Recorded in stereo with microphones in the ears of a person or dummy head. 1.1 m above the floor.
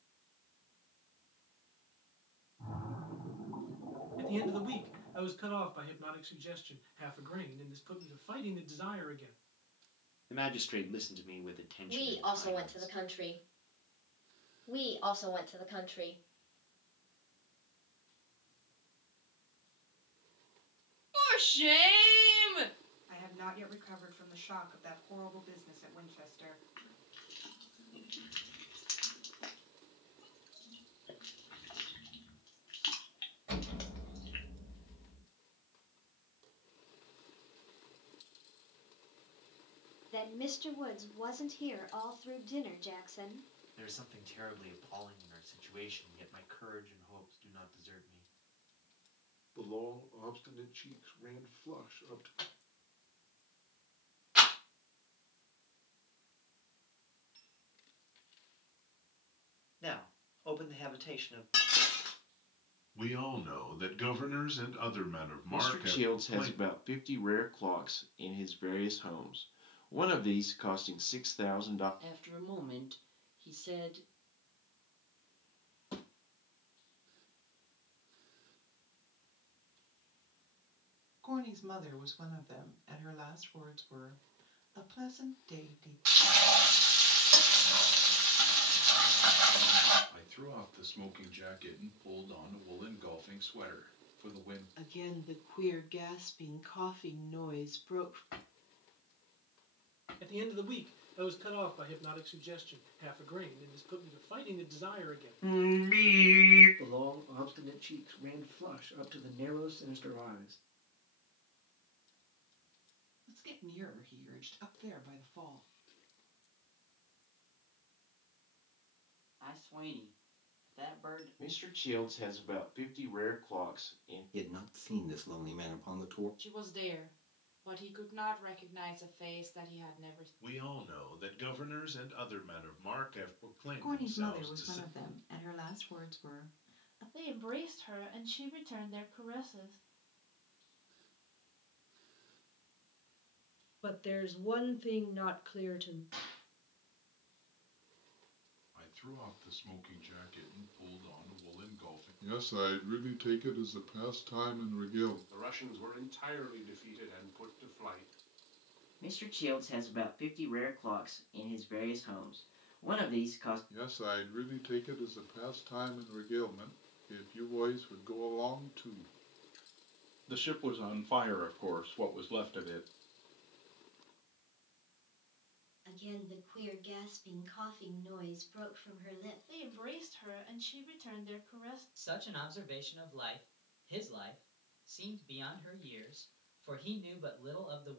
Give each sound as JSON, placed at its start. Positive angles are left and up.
{"t": 2.6, "sound": "a splash", "side_deg": -20, "distance_m": 1.4}
{"t": 4.2, "sound": "a man speaking", "side_deg": -55, "distance_m": 0.9}
{"t": 10.3, "sound": "a man speaking", "side_deg": 25, "distance_m": 0.7}
{"t": 11.9, "sound": "a woman speaking", "side_deg": -55, "distance_m": 1.5}
{"t": 14.7, "sound": "a woman speaking", "side_deg": 15, "distance_m": 1.1}
{"t": 21.1, "sound": "a shout", "side_deg": -25, "distance_m": 0.5}
{"t": 23.1, "sound": "a woman speaking", "side_deg": -50, "distance_m": 0.9}
{"t": 26.8, "sound": "crushing", "side_deg": 25, "distance_m": 0.5}
{"t": 33.5, "sound": "an explosion", "side_deg": -50, "distance_m": 1.4}
{"t": 40.1, "sound": "a woman speaking", "side_deg": 25, "distance_m": 0.7}
{"t": 43.8, "sound": "a man speaking", "side_deg": -35, "distance_m": 1.5}
{"t": 49.5, "sound": "a man speaking", "side_deg": 10, "distance_m": 1.0}
{"t": 52.4, "sound": "a microwave", "side_deg": 25, "distance_m": 0.5}
{"t": 54.4, "sound": "a rattle", "side_deg": 0, "distance_m": 1.0}
{"t": 59.8, "sound": "a man speaking", "side_deg": 10, "distance_m": 1.1}
{"t": 61.5, "sound": "dishes clattering", "side_deg": 55, "distance_m": 0.6}
{"t": 63.0, "sound": "a man speaking", "side_deg": 10, "distance_m": 1.5}
{"t": 65.5, "sound": "a man speaking", "side_deg": 25, "distance_m": 0.5}
{"t": 72.0, "sound": "a woman speaking", "side_deg": -25, "distance_m": 0.6}
{"t": 75.9, "sound": "a thud", "side_deg": 25, "distance_m": 0.9}
{"t": 81.2, "sound": "a woman speaking", "side_deg": -30, "distance_m": 1.4}
{"t": 86.0, "sound": "frying", "side_deg": -75, "distance_m": 0.7}
{"t": 90.1, "sound": "a man speaking", "side_deg": -40, "distance_m": 0.9}
{"t": 94.8, "sound": "a woman speaking", "side_deg": 45, "distance_m": 0.6}
{"t": 98.3, "sound": "a drawer", "side_deg": 60, "distance_m": 0.8}
{"t": 100.2, "sound": "a man speaking", "side_deg": -30, "distance_m": 1.1}
{"t": 105.4, "sound": "singing", "side_deg": 25, "distance_m": 0.8}
{"t": 106.8, "sound": "a man speaking", "side_deg": -40, "distance_m": 0.7}
{"t": 113.3, "sound": "a woman speaking", "side_deg": -55, "distance_m": 0.5}
{"t": 119.4, "sound": "a man speaking", "side_deg": -30, "distance_m": 0.8}
{"t": 121.4, "sound": "a man speaking", "side_deg": 20, "distance_m": 0.9}
{"t": 124.3, "sound": "a man speaking", "side_deg": -65, "distance_m": 0.7}
{"t": 126.4, "sound": "a woman speaking", "side_deg": -20, "distance_m": 1.3}
{"t": 130.4, "sound": "a man speaking", "side_deg": 35, "distance_m": 0.7}
{"t": 133.8, "sound": "a woman speaking", "side_deg": 55, "distance_m": 0.6}
{"t": 137.1, "sound": "a woman speaking", "side_deg": -20, "distance_m": 0.6}
{"t": 143.8, "sound": "a woman speaking", "side_deg": 35, "distance_m": 0.7}
{"t": 146.1, "sound": "a gunshot", "side_deg": -50, "distance_m": 0.7}
{"t": 148.7, "sound": "a man speaking", "side_deg": -40, "distance_m": 1.6}
{"t": 152.2, "sound": "a man speaking", "side_deg": -40, "distance_m": 0.5}
{"t": 155.3, "sound": "a man speaking", "side_deg": -45, "distance_m": 1.0}
{"t": 159.0, "sound": "a man speaking", "side_deg": 55, "distance_m": 1.0}
{"t": 163.7, "sound": "a man speaking", "side_deg": 20, "distance_m": 0.8}
{"t": 170.3, "sound": "a man speaking", "side_deg": -25, "distance_m": 0.6}
{"t": 175.8, "sound": "a woman speaking", "side_deg": -50, "distance_m": 1.6}
{"t": 179.5, "sound": "a woman speaking", "side_deg": -30, "distance_m": 1.4}
{"t": 182.0, "sound": "a man speaking", "side_deg": -70, "distance_m": 1.0}